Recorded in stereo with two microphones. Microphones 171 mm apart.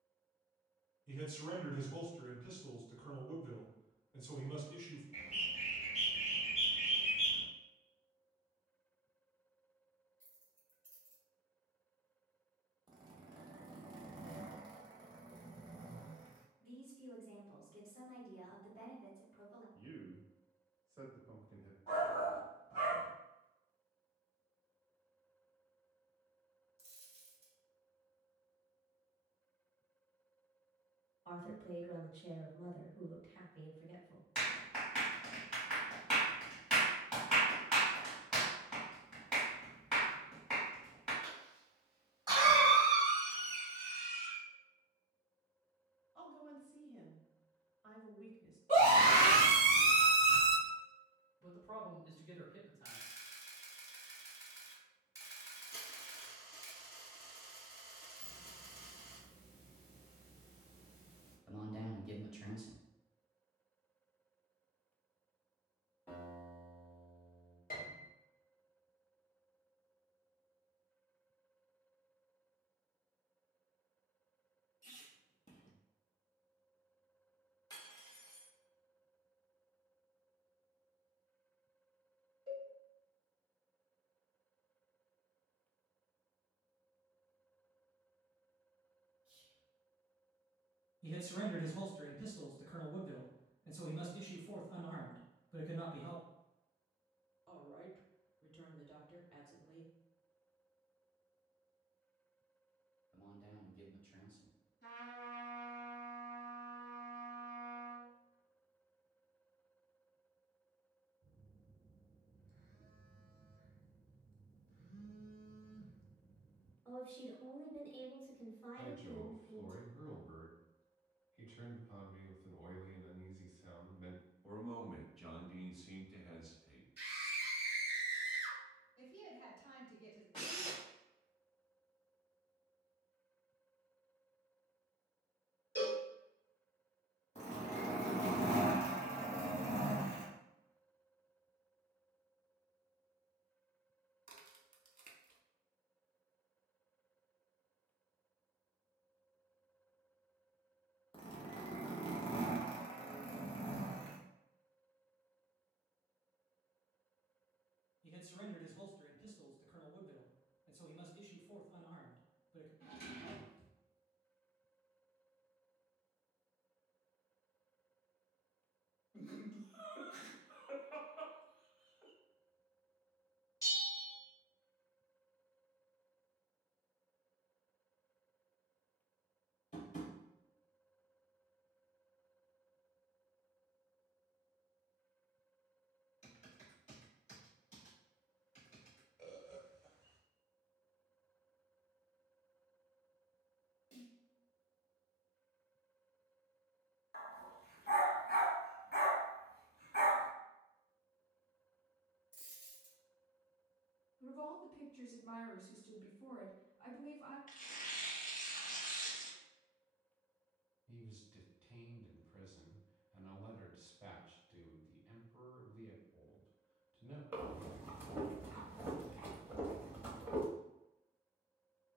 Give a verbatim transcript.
He had surrendered his holster and pistols to Colonel Woodville, and so he must issue... These few examples give some idea of the benefits of prophylactic... You, said the Pumpkinhead. Arthur played around the chair of Mother, who looked happy and forgetful. I'll go and see him. I have a weakness. But the problem is to get her hypnotized. Come on down and give him a trancing. He had surrendered his holster and pistols to Colonel Woodville, and so he must issue forth unarmed, but it could not be helped. All right, returned the doctor absently. Come on down and give him a trouncing. Oh, if she'd only been able to confide in him. Flooring Hurlbird. He turned upon me with an oily and uneasy sound, and then... For a moment, John Dean seemed to hesitate. If he had had time to get his... He had surrendered his holster and pistols to Colonel Woodville, and so he must issue forth unarmed, but it... Of all the picture's admirers who stood before it, I believe I... He was detained in prison, and a letter dispatched to the Emperor Leopold to know...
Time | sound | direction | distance
1.1 | a man speaking | 25° left (ahead or behind) | 1.7 m
5.1 | a bird | 35° left (ahead or behind) | 0.7 m
10.2 | keys jangling | 45° left (ahead or behind) | 1.1 m
12.9 | a zipper | 20° right (ahead or behind) | 0.7 m
16.6 | a woman speaking | 55° left (ahead or behind) | 1.7 m
19.8 | a man speaking | 20° right (ahead or behind) | 0.9 m
21.9 | a shout | 30° left (ahead or behind) | 1.9 m
26.8 | a dropped coin | 35° right (ahead or behind) | 0.7 m
31.2 | a woman speaking | 35° left (ahead or behind) | 1.8 m
34.4 | a clap | 5° left (ahead or behind) | 1.6 m
41.2 | a cough | 25° right (ahead or behind) | 1.0 m
46.1 | a woman speaking | centre (ahead or behind) | 1.0 m
48.7 | a scream | 40° left (ahead or behind) | 1.6 m
51.4 | a man speaking | 20° left (ahead or behind) | 2.0 m
52.9 | a camera shutter | 15° right (ahead or behind) | 1.0 m
55.7 | a dropped coin | 55° left (ahead or behind) | 1.1 m
58.2 | a hiss | 60° left (ahead or behind) | 1.7 m
61.5 | a man speaking | 5° right (ahead or behind) | 0.9 m
66.1 | a guitar | 10° left (ahead or behind) | 1.5 m
67.7 | a piano | 50° left (ahead or behind) | 0.7 m
74.8 | a squeak | 50° left (ahead or behind) | 0.6 m
77.7 | cutlery clinking | 20° left (ahead or behind) | 0.7 m
82.5 | a cowbell | 25° left (ahead or behind) | 1.8 m
89.2 | whispering | 10° right (ahead or behind) | 1.1 m
91.0 | a man speaking | 20° left (ahead or behind) | 1.5 m
97.5 | a woman speaking | 5° left (ahead or behind) | 1.0 m
103.1 | a man speaking | 10° left (ahead or behind) | 1.1 m
104.8 | a trumpet | 65° left (ahead or behind) | 1.4 m
111.2 | a phone buzzing | 60° right (ahead or behind) | 0.8 m
116.8 | a woman speaking | 10° left (ahead or behind) | 1.2 m
118.8 | a man speaking | 35° left (ahead or behind) | 1.1 m
124.4 | a man speaking | centre (ahead or behind) | 0.9 m
127.0 | a scream | 10° right (ahead or behind) | 1.2 m
129.0 | a woman speaking | 30° left (ahead or behind) | 1.4 m
130.3 | a drill | 30° left (ahead or behind) | 1.7 m
135.8 | a cowbell | 80° left | 0.9 m
137.3 | a zipper | 40° left (ahead or behind) | 1.6 m
144.3 | a crack | 45° right (ahead or behind) | 0.5 m
151.1 | a zipper | 30° left (ahead or behind) | 0.6 m
158.0 | a man speaking | 35° left (ahead or behind) | 1.3 m
162.8 | a drawer | 60° left (ahead or behind) | 1.2 m
169.1 | laughter | 5° left (ahead or behind) | 1.8 m
173.6 | a bell | 20° left (ahead or behind) | 1.1 m
179.7 | tapping | 45° left (ahead or behind) | 0.9 m
186.2 | typing on a keyboard | 40° left (ahead or behind) | 1.5 m
189.2 | a bird | 5° left (ahead or behind) | 0.8 m
193.9 | a snare drum | 40° left (ahead or behind) | 1.0 m
197.1 | a dog barking | 60° left (ahead or behind) | 0.5 m
202.3 | a dropped coin | 30° left (ahead or behind) | 1.7 m
204.2 | a woman speaking | 40° left (ahead or behind) | 1.9 m
207.5 | tearing paper | 45° left (ahead or behind) | 0.5 m
210.9 | a man speaking | 10° right (ahead or behind) | 1.0 m
217.3 | breathing | 10° right (ahead or behind) | 0.6 m